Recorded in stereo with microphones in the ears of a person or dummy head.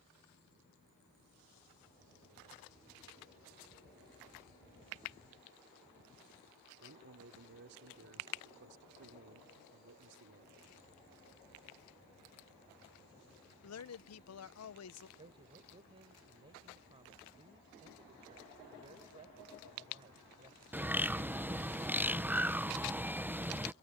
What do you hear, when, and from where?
6.8 s a man speaking: 55° right (ahead or behind)
13.6 s a man speaking: 75° left (ahead or behind)
15.2 s a man speaking: 30° right (ahead or behind)
20.7 s a bird: 10° right (ahead or behind)